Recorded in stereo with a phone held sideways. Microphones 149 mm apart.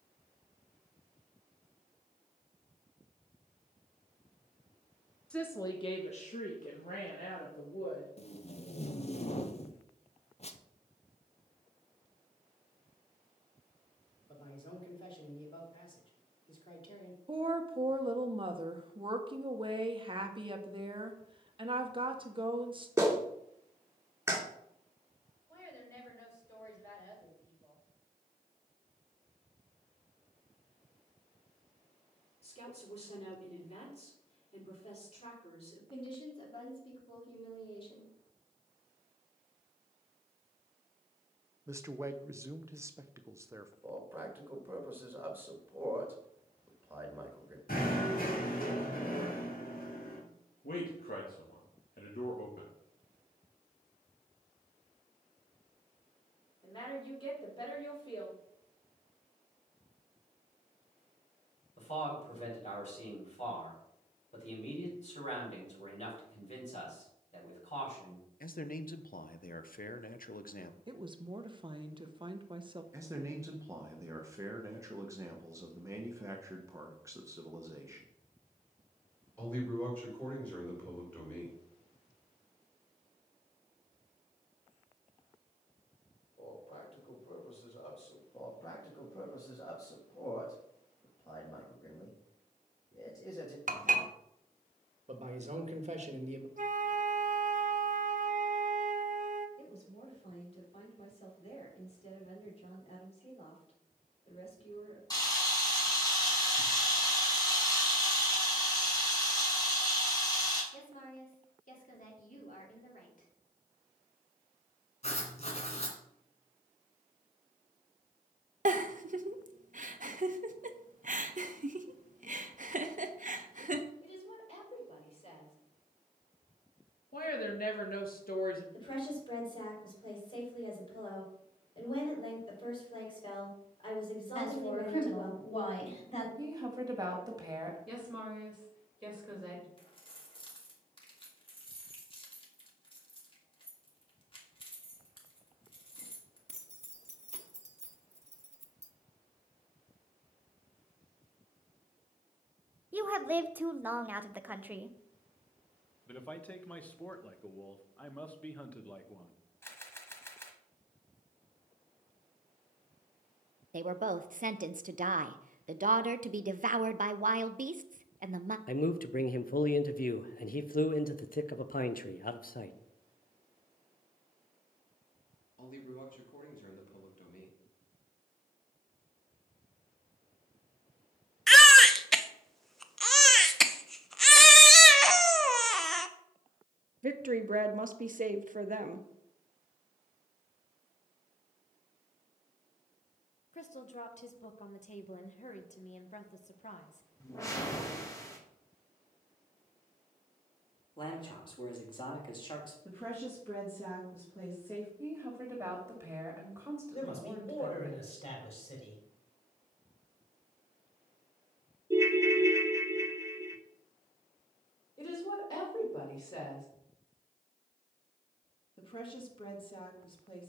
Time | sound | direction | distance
5.3 | a woman speaking | 5° left (ahead or behind) | 1.0 m
8.2 | tape being pulled | 45° left (ahead or behind) | 0.6 m
14.3 | a man speaking | 35° left (ahead or behind) | 3 m
17.3 | a woman speaking | 35° right (ahead or behind) | 1.1 m
23.0 | a clap | 15° right (ahead or behind) | 2.5 m
25.5 | a woman speaking | 20° left (ahead or behind) | 4.5 m
32.4 | a woman speaking | 45° left (ahead or behind) | 5 m
35.9 | a woman speaking | 35° left (ahead or behind) | 3.5 m
41.7 | a man speaking | 20° right (ahead or behind) | 0.7 m
43.8 | a man speaking | 15° right (ahead or behind) | 2 m
47.7 | knocking | 75° left (ahead or behind) | 2 m
50.6 | a man speaking | 90° left | 1.6 m
56.6 | a woman speaking | 35° left (ahead or behind) | 3 m
61.8 | a man speaking | 50° left (ahead or behind) | 4.5 m
68.4 | a man speaking | 75° left (ahead or behind) | 0.7 m
70.9 | a woman speaking | 35° right (ahead or behind) | 0.8 m
72.9 | a man speaking | 20° right (ahead or behind) | 0.9 m
79.4 | a man speaking | 10° left (ahead or behind) | 4 m
86.4 | a man speaking | 45° left (ahead or behind) | 5 m
88.3 | a man speaking | 25° left (ahead or behind) | 1.8 m
93.7 | dishes clattering | 60° right (ahead or behind) | 1.1 m
95.1 | a man speaking | 50° right (ahead or behind) | 1.4 m
96.6 | a flute | 60° right (ahead or behind) | 0.8 m
99.6 | a woman speaking | 45° left (ahead or behind) | 4 m
105.1 | a camera shutter | 25° left (ahead or behind) | 4 m
110.7 | a woman speaking | 70° left (ahead or behind) | 3 m
115.0 | writing | 50° left (ahead or behind) | 2.5 m
118.7 | a giggle | 60° right (ahead or behind) | 0.7 m
124.0 | a woman speaking | 45° left (ahead or behind) | 5 m
127.1 | a woman speaking | 80° left | 1.8 m
128.7 | a woman speaking | 35° left (ahead or behind) | 4.5 m
134.3 | a woman speaking | 45° left (ahead or behind) | 5.5 m
136.4 | a woman speaking | 25° right (ahead or behind) | 1.8 m
137.9 | a woman speaking | 10° right (ahead or behind) | 2.5 m
139.8 | keys jangling | 35° left (ahead or behind) | 1.8 m
146.5 | keys jangling | 45° right (ahead or behind) | 1.0 m
152.9 | a woman speaking | 10° right (ahead or behind) | 0.6 m
156.1 | a man speaking | 10° left (ahead or behind) | 0.9 m
159.6 | a camera shutter | 15° left (ahead or behind) | 1.2 m
163.7 | a woman speaking | 65° right (ahead or behind) | 0.5 m
168.7 | a man speaking | 75° left (ahead or behind) | 0.6 m
175.6 | a man speaking | 65° left (ahead or behind) | 1.9 m
181.5 | a baby crying | centre (ahead or behind) | 0.6 m
187.0 | a woman speaking | 60° right (ahead or behind) | 0.7 m
193.5 | a woman speaking | 55° left (ahead or behind) | 1.1 m
197.2 | a whoosh | 20° left (ahead or behind) | 1.4 m
201.0 | a man speaking | 30° left (ahead or behind) | 2.5 m
202.8 | a woman speaking | 15° left (ahead or behind) | 2.5 m
205.0 | a woman speaking | 20° right (ahead or behind) | 2.5 m
206.9 | a man speaking | 45° left (ahead or behind) | 4 m
211.9 | a ringtone | 20° right (ahead or behind) | 0.6 m
215.0 | a woman speaking | 35° left (ahead or behind) | 3 m
218.8 | a woman speaking | 35° left (ahead or behind) | 1.7 m